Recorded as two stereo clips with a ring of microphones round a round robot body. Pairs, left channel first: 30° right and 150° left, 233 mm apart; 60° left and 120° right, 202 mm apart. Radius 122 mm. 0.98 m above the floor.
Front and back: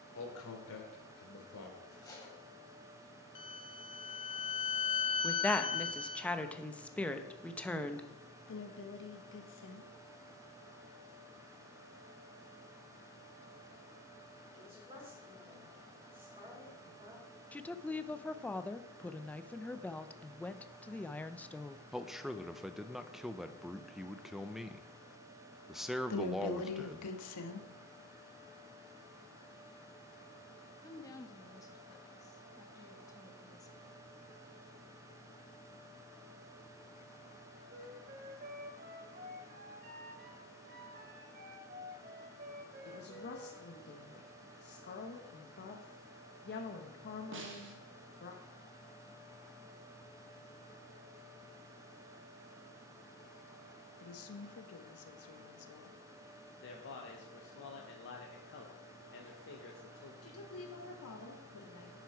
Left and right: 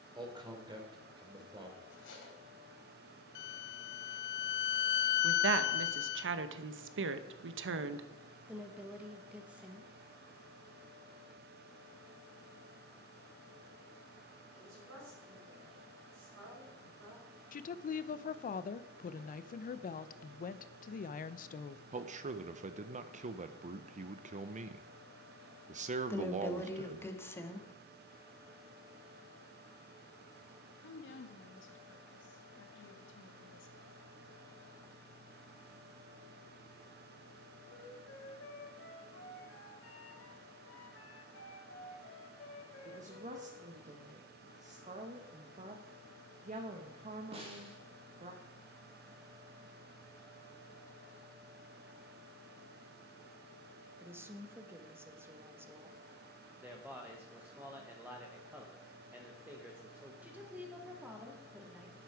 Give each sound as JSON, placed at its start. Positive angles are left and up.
{"t": 0.1, "sound": "a man speaking", "azimuth_deg": -55, "distance_m": 3.0}
{"t": 1.9, "sound": "cutlery clinking", "azimuth_deg": 45, "distance_m": 3.0}
{"t": 3.4, "sound": "a violin", "azimuth_deg": 35, "distance_m": 0.5}
{"t": 5.2, "sound": "a woman speaking", "azimuth_deg": -115, "distance_m": 0.8}
{"t": 8.5, "sound": "a woman speaking", "azimuth_deg": -40, "distance_m": 1.4}
{"t": 14.5, "sound": "a woman speaking", "azimuth_deg": -145, "distance_m": 5.5}
{"t": 17.5, "sound": "a woman speaking", "azimuth_deg": 50, "distance_m": 0.5}
{"t": 21.9, "sound": "a man speaking", "azimuth_deg": -120, "distance_m": 0.6}
{"t": 26.1, "sound": "a woman speaking", "azimuth_deg": -20, "distance_m": 1.3}
{"t": 30.8, "sound": "a woman speaking", "azimuth_deg": 45, "distance_m": 1.5}
{"t": 37.7, "sound": "a flute", "azimuth_deg": 100, "distance_m": 1.5}
{"t": 42.9, "sound": "a woman speaking", "azimuth_deg": -70, "distance_m": 1.1}
{"t": 47.3, "sound": "a snare drum", "azimuth_deg": 180, "distance_m": 1.8}
{"t": 54.0, "sound": "a woman speaking", "azimuth_deg": -40, "distance_m": 1.3}
{"t": 56.6, "sound": "a man speaking", "azimuth_deg": -40, "distance_m": 1.4}
{"t": 60.2, "sound": "a woman speaking", "azimuth_deg": -40, "distance_m": 2.5}